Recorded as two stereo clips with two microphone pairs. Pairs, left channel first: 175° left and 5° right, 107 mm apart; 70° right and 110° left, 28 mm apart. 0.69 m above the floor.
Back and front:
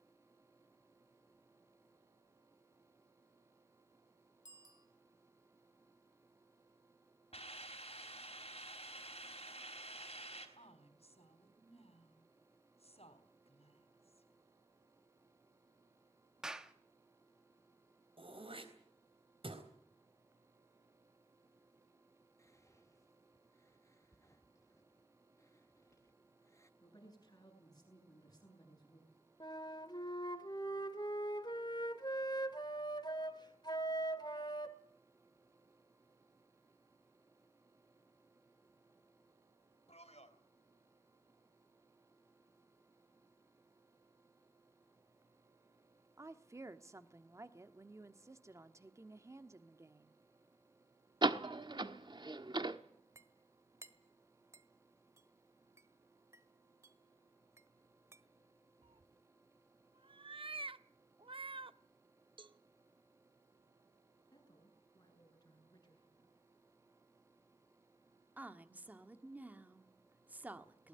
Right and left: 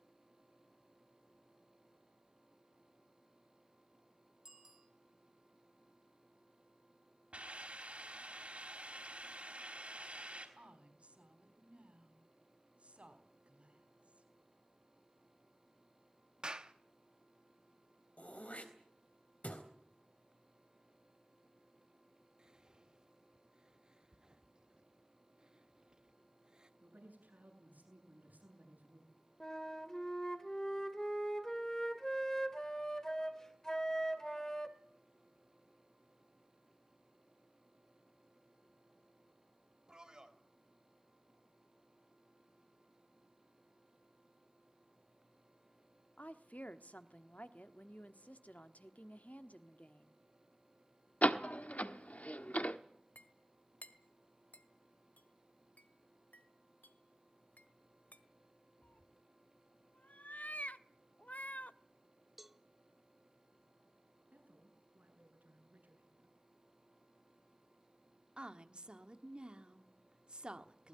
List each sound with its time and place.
4.5 s a bicycle bell: 40° left, 3.5 m
7.3 s a hiss: 150° left, 4.5 m
10.6 s a woman speaking: 155° left, 4 m
16.4 s a clap: 75° left, 1.2 m
18.2 s throat clearing: 35° right, 3.5 m
22.4 s whispering: 135° left, 0.5 m
26.8 s a woman speaking: 120° left, 9 m
29.4 s a flute: 140° right, 1.9 m
39.9 s a man speaking: 175° left, 3.5 m
46.2 s a woman speaking: 65° right, 1.3 m
51.2 s a door slam: 45° right, 1.2 m
53.1 s a clink: 70° right, 1.5 m
58.8 s a cat meowing: 40° right, 0.6 m
62.4 s a cowbell: 25° left, 0.7 m
64.3 s a woman speaking: 120° left, 7 m
68.4 s a woman speaking: 65° left, 1.5 m